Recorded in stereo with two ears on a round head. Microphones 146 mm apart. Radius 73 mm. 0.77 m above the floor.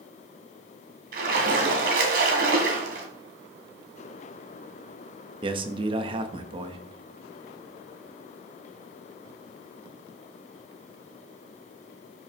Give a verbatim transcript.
Yes, indeed I have, my boy.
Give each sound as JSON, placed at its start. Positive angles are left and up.
{"t": 1.1, "sound": "a splash", "side_deg": -60, "distance_m": 2.0}
{"t": 5.4, "sound": "a man speaking", "side_deg": -30, "distance_m": 0.8}